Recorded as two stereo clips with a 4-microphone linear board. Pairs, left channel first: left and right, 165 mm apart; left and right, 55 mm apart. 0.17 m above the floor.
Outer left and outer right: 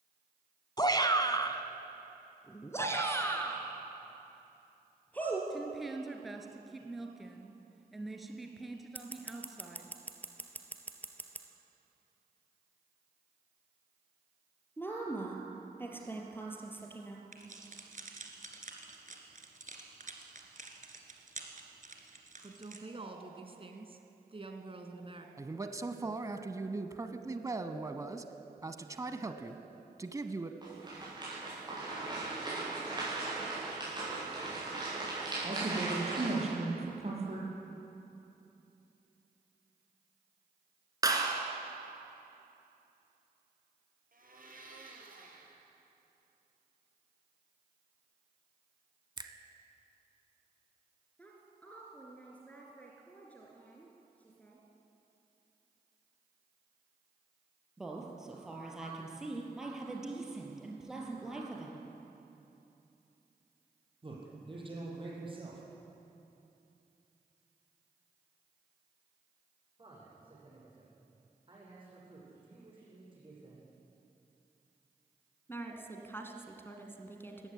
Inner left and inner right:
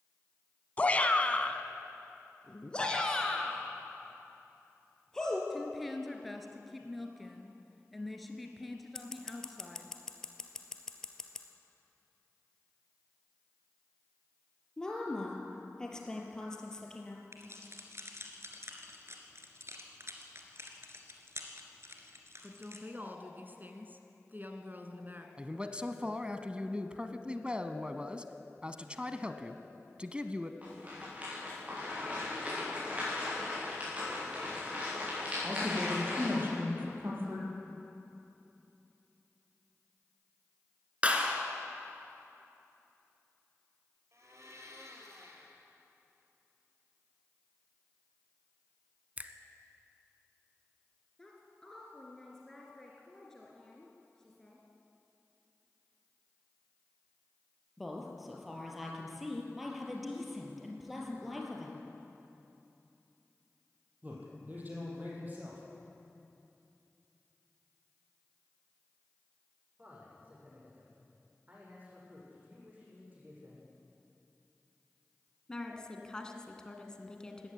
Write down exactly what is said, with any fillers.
Tin pans are best to keep milk in, and they should be painted on the outside. Mama, exclaimed Constance, looking up. But don't they all do these things? The young girls in America. I even went so far after you knew perfectly well who I was, as to try to help you, to give you a... Both, so far as I can see, might have a decent and pleasant life of it. Look, there's General Grant himself. Fine, said Benedict. I asked for proof. Do you wish me to give them? Merrick slid cautiously toward us and began to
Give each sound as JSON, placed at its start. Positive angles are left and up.
{"t": 0.8, "sound": "a shout", "side_deg": 25, "distance_m": 1.1}
{"t": 5.5, "sound": "a woman speaking", "side_deg": 0, "distance_m": 2.5}
{"t": 8.9, "sound": "scissors", "side_deg": 10, "distance_m": 1.6}
{"t": 14.8, "sound": "a woman speaking", "side_deg": 10, "distance_m": 3.0}
{"t": 17.3, "sound": "keys jangling", "side_deg": -50, "distance_m": 2.0}
{"t": 22.4, "sound": "a woman speaking", "side_deg": -35, "distance_m": 2.0}
{"t": 25.4, "sound": "a man speaking", "side_deg": -20, "distance_m": 1.1}
{"t": 30.6, "sound": "a rattle", "side_deg": -25, "distance_m": 9.5}
{"t": 35.4, "sound": "a woman speaking", "side_deg": -40, "distance_m": 5.5}
{"t": 41.0, "sound": "a clap", "side_deg": -20, "distance_m": 2.5}
{"t": 44.1, "sound": "a blender", "side_deg": -60, "distance_m": 3.5}
{"t": 49.2, "sound": "a finger snap", "side_deg": -30, "distance_m": 1.1}
{"t": 51.2, "sound": "a woman speaking", "side_deg": 10, "distance_m": 2.5}
{"t": 57.8, "sound": "a woman speaking", "side_deg": -5, "distance_m": 4.0}
{"t": 64.0, "sound": "a man speaking", "side_deg": -30, "distance_m": 6.0}
{"t": 69.8, "sound": "a man speaking", "side_deg": -30, "distance_m": 9.0}
{"t": 75.5, "sound": "a woman speaking", "side_deg": 15, "distance_m": 2.0}